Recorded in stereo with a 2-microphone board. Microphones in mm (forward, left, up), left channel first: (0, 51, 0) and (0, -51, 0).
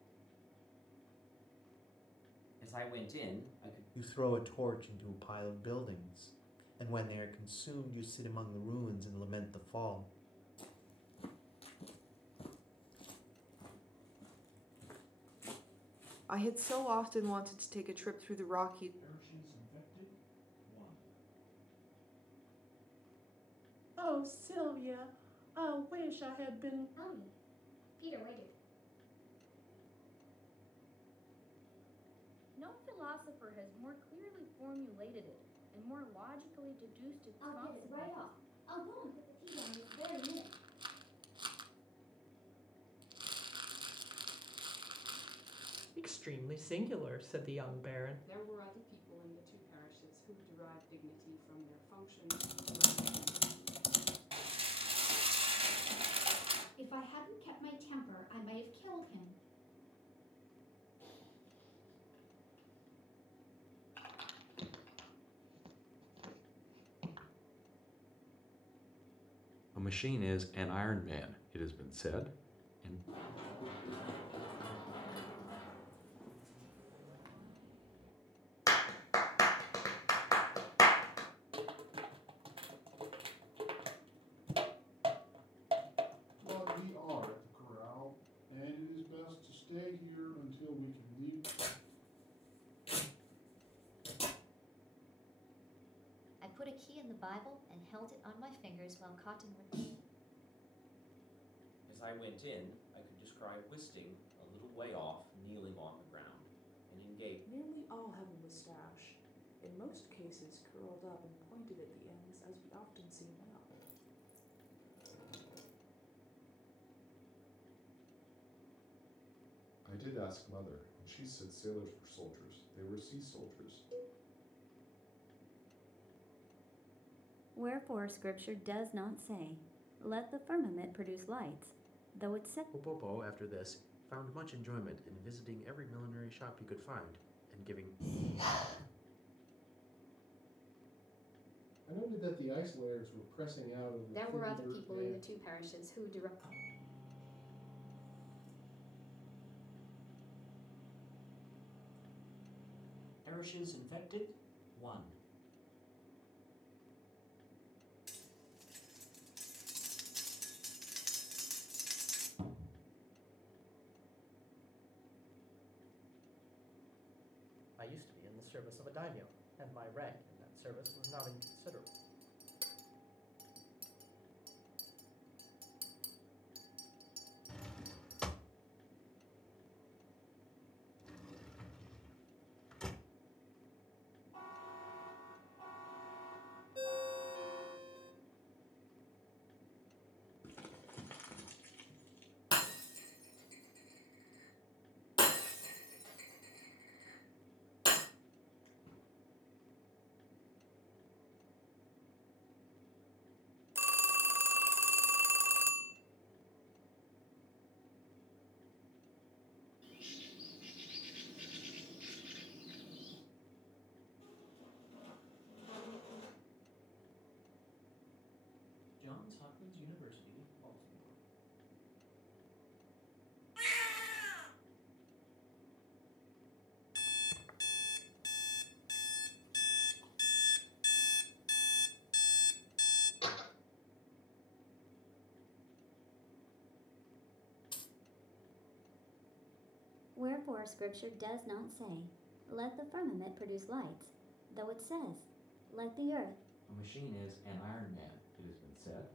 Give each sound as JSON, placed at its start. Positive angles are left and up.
{"t": 2.6, "sound": "a man speaking", "side_deg": 25, "distance_m": 2.5}
{"t": 4.0, "sound": "a man speaking", "side_deg": 55, "distance_m": 1.3}
{"t": 10.6, "sound": "footsteps", "side_deg": 50, "distance_m": 1.5}
{"t": 16.3, "sound": "a woman speaking", "side_deg": -15, "distance_m": 0.8}
{"t": 19.0, "sound": "a man speaking", "side_deg": 55, "distance_m": 4.0}
{"t": 24.0, "sound": "a woman speaking", "side_deg": -25, "distance_m": 1.9}
{"t": 27.0, "sound": "a woman speaking", "side_deg": 35, "distance_m": 5.0}
{"t": 32.6, "sound": "a woman speaking", "side_deg": -15, "distance_m": 1.6}
{"t": 37.4, "sound": "a woman speaking", "side_deg": 60, "distance_m": 3.5}
{"t": 39.5, "sound": "a rattle", "side_deg": -50, "distance_m": 0.8}
{"t": 46.0, "sound": "a woman speaking", "side_deg": -10, "distance_m": 1.1}
{"t": 48.3, "sound": "a woman speaking", "side_deg": 35, "distance_m": 3.5}
{"t": 52.3, "sound": "typing on a keyboard", "side_deg": 65, "distance_m": 0.6}
{"t": 54.3, "sound": "dishes clattering", "side_deg": -65, "distance_m": 1.7}
{"t": 56.8, "sound": "a woman speaking", "side_deg": 75, "distance_m": 6.0}
{"t": 61.0, "sound": "typing on a keyboard", "side_deg": 20, "distance_m": 3.0}
{"t": 64.1, "sound": "a crack", "side_deg": -65, "distance_m": 1.2}
{"t": 69.8, "sound": "a man speaking", "side_deg": 10, "distance_m": 0.9}
{"t": 73.1, "sound": "running footsteps", "side_deg": 60, "distance_m": 4.0}
{"t": 78.7, "sound": "a clap", "side_deg": 35, "distance_m": 1.8}
{"t": 81.5, "sound": "a rattle", "side_deg": -60, "distance_m": 0.9}
{"t": 86.4, "sound": "a man speaking", "side_deg": 75, "distance_m": 5.5}
{"t": 91.4, "sound": "tearing paper", "side_deg": 75, "distance_m": 6.0}
{"t": 96.4, "sound": "a woman speaking", "side_deg": -5, "distance_m": 2.0}
{"t": 99.7, "sound": "a snare drum", "side_deg": 45, "distance_m": 2.5}
{"t": 101.9, "sound": "a man speaking", "side_deg": 50, "distance_m": 2.5}
{"t": 107.5, "sound": "a woman speaking", "side_deg": 30, "distance_m": 1.2}
{"t": 113.7, "sound": "dripping", "side_deg": 40, "distance_m": 2.5}
{"t": 119.8, "sound": "a man speaking", "side_deg": 40, "distance_m": 2.5}
{"t": 123.9, "sound": "a cowbell", "side_deg": -50, "distance_m": 1.3}
{"t": 127.6, "sound": "a woman speaking", "side_deg": -15, "distance_m": 0.8}
{"t": 132.7, "sound": "a man speaking", "side_deg": 5, "distance_m": 1.2}
{"t": 138.0, "sound": "breathing", "side_deg": 75, "distance_m": 5.0}
{"t": 141.9, "sound": "a man speaking", "side_deg": 55, "distance_m": 6.0}
{"t": 144.1, "sound": "a woman speaking", "side_deg": 35, "distance_m": 2.0}
{"t": 146.4, "sound": "a microwave", "side_deg": 5, "distance_m": 3.0}
{"t": 153.2, "sound": "a man speaking", "side_deg": 50, "distance_m": 3.0}
{"t": 158.1, "sound": "cutlery clinking", "side_deg": -5, "distance_m": 1.5}
{"t": 162.4, "sound": "a cupboard door", "side_deg": -70, "distance_m": 1.4}
{"t": 167.8, "sound": "a man speaking", "side_deg": -25, "distance_m": 1.7}
{"t": 170.8, "sound": "a clink", "side_deg": -60, "distance_m": 1.5}
{"t": 177.5, "sound": "a drawer", "side_deg": 5, "distance_m": 0.7}
{"t": 184.3, "sound": "a buzzer", "side_deg": 80, "distance_m": 6.0}
{"t": 186.8, "sound": "a ringtone", "side_deg": -50, "distance_m": 1.4}
{"t": 190.4, "sound": "crumpling", "side_deg": 20, "distance_m": 1.5}
{"t": 192.5, "sound": "breaking glass", "side_deg": 50, "distance_m": 4.5}
{"t": 198.7, "sound": "a splash", "side_deg": 75, "distance_m": 4.5}
{"t": 203.8, "sound": "a phone ringing", "side_deg": -25, "distance_m": 0.7}
{"t": 209.8, "sound": "a bird", "side_deg": -10, "distance_m": 3.5}
{"t": 214.2, "sound": "a squeak", "side_deg": 75, "distance_m": 5.0}
{"t": 219.0, "sound": "a man speaking", "side_deg": 65, "distance_m": 4.0}
{"t": 223.6, "sound": "a baby crying", "side_deg": 0, "distance_m": 3.5}
{"t": 226.9, "sound": "an alarm clock", "side_deg": 40, "distance_m": 0.5}
{"t": 233.2, "sound": "a door slam", "side_deg": 70, "distance_m": 5.0}
{"t": 237.7, "sound": "a dropped coin", "side_deg": 50, "distance_m": 0.6}
{"t": 240.2, "sound": "a woman speaking", "side_deg": -40, "distance_m": 1.1}
{"t": 246.7, "sound": "a man speaking", "side_deg": 40, "distance_m": 2.5}